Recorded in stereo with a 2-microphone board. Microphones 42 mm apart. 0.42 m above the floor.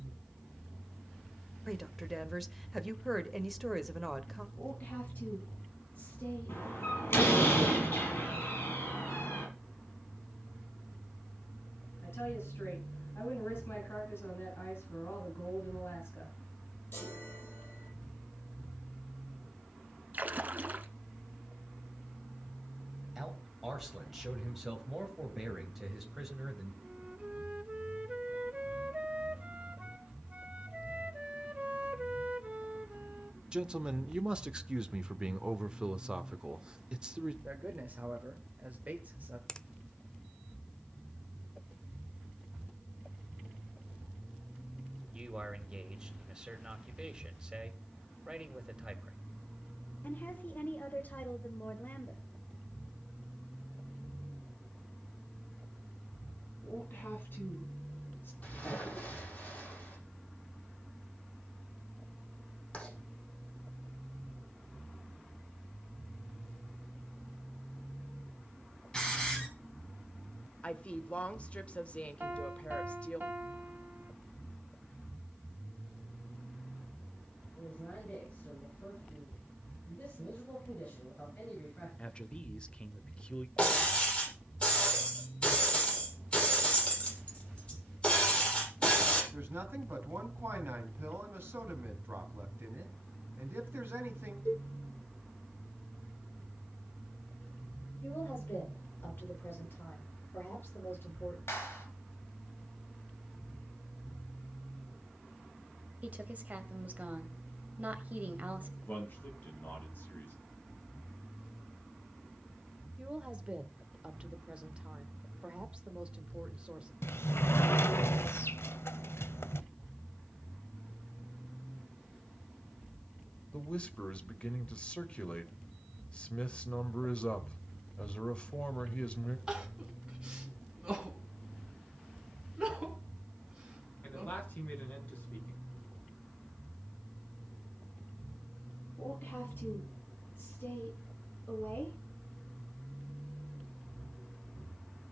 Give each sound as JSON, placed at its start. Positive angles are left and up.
{"t": 1.7, "sound": "a woman speaking", "side_deg": 0, "distance_m": 1.1}
{"t": 4.5, "sound": "a woman speaking", "side_deg": 40, "distance_m": 7.0}
{"t": 6.5, "sound": "a door slam", "side_deg": 65, "distance_m": 10.0}
{"t": 12.0, "sound": "a woman speaking", "side_deg": 70, "distance_m": 4.0}
{"t": 16.9, "sound": "a chime", "side_deg": 60, "distance_m": 8.0}
{"t": 20.1, "sound": "a splash", "side_deg": -45, "distance_m": 0.8}
{"t": 23.1, "sound": "a man speaking", "side_deg": -5, "distance_m": 3.0}
{"t": 26.8, "sound": "a flute", "side_deg": -30, "distance_m": 0.8}
{"t": 33.5, "sound": "a man speaking", "side_deg": -20, "distance_m": 0.8}
{"t": 37.4, "sound": "a man speaking", "side_deg": -40, "distance_m": 1.5}
{"t": 39.5, "sound": "a finger snap", "side_deg": 20, "distance_m": 0.6}
{"t": 45.1, "sound": "a man speaking", "side_deg": -20, "distance_m": 2.0}
{"t": 50.0, "sound": "a woman speaking", "side_deg": 45, "distance_m": 1.4}
{"t": 56.6, "sound": "a woman speaking", "side_deg": 55, "distance_m": 5.0}
{"t": 58.4, "sound": "a splash", "side_deg": 40, "distance_m": 8.0}
{"t": 62.7, "sound": "writing", "side_deg": 30, "distance_m": 6.0}
{"t": 68.9, "sound": "a hiss", "side_deg": 20, "distance_m": 4.0}
{"t": 70.6, "sound": "a woman speaking", "side_deg": 35, "distance_m": 1.2}
{"t": 72.2, "sound": "a piano", "side_deg": -50, "distance_m": 1.8}
{"t": 77.6, "sound": "a man speaking", "side_deg": 35, "distance_m": 7.5}
{"t": 82.0, "sound": "a man speaking", "side_deg": 25, "distance_m": 1.0}
{"t": 83.6, "sound": "breaking glass", "side_deg": 25, "distance_m": 6.0}
{"t": 89.3, "sound": "a man speaking", "side_deg": -65, "distance_m": 3.0}
{"t": 94.5, "sound": "a cowbell", "side_deg": 45, "distance_m": 8.0}
{"t": 98.0, "sound": "a woman speaking", "side_deg": 60, "distance_m": 9.0}
{"t": 101.5, "sound": "a clap", "side_deg": 75, "distance_m": 4.5}
{"t": 106.0, "sound": "a woman speaking", "side_deg": -40, "distance_m": 2.0}
{"t": 108.8, "sound": "a man speaking", "side_deg": 45, "distance_m": 5.0}
{"t": 113.0, "sound": "a woman speaking", "side_deg": -25, "distance_m": 1.5}
{"t": 117.0, "sound": "a sliding door", "side_deg": 85, "distance_m": 0.6}
{"t": 123.5, "sound": "a man speaking", "side_deg": 30, "distance_m": 1.4}
{"t": 129.5, "sound": "crying", "side_deg": -20, "distance_m": 3.5}
{"t": 134.0, "sound": "a man speaking", "side_deg": 40, "distance_m": 5.0}
{"t": 139.0, "sound": "a woman speaking", "side_deg": 50, "distance_m": 7.5}